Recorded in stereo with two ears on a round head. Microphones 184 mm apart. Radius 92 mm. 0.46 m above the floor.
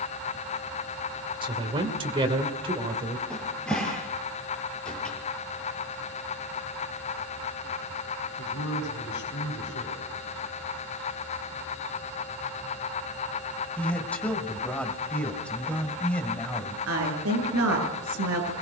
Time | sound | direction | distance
1.4 | a man speaking | 25° right (ahead or behind) | 2 m
3.3 | a cupboard door | 5° left (ahead or behind) | 5.5 m
8.4 | a man speaking | 55° left (ahead or behind) | 4.5 m
13.8 | a man speaking | 5° left (ahead or behind) | 2.5 m
16.9 | a woman speaking | 75° right (ahead or behind) | 7 m